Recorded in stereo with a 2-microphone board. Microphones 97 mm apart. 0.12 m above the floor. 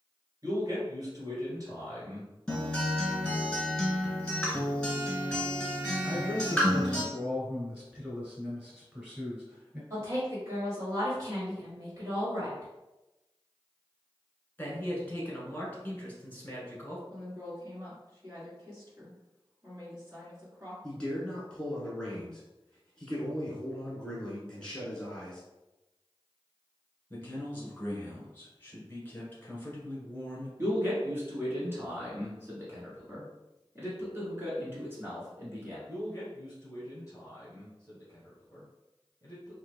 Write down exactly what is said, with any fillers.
You'll get used to it in time. I trust this person to all whom this pitiless nemesis pursues. I'll take the girls a lot of candy and make it all right. Then he had taken a marked interest in Smerdyakov. When the girl came up, she either kissed her or made the sign of the cross. He dared not pull on the reins. He could only hold on grimly and shut his eyes. The kennels of greyhounds should be kept comfortably warm. You'll get used to it in time, said the caterpillar. And it put the hookah into its mouth and began. You'll get used to it in time, said the caterpillar. And it put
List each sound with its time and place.
0.4 s a man speaking: 40° right (ahead or behind), 2.0 m
2.5 s a guitar: 10° left (ahead or behind), 0.9 m
6.0 s a man speaking: 10° right (ahead or behind), 1.6 m
9.9 s a woman speaking: 30° right (ahead or behind), 1.9 m
14.6 s a man speaking: 20° left (ahead or behind), 1.2 m
17.1 s a woman speaking: 30° right (ahead or behind), 1.8 m
20.8 s a man speaking: 10° left (ahead or behind), 1.1 m
27.1 s a man speaking: 20° left (ahead or behind), 1.4 m
30.6 s a man speaking: 25° right (ahead or behind), 1.6 m
35.9 s a man speaking: 40° left (ahead or behind), 1.7 m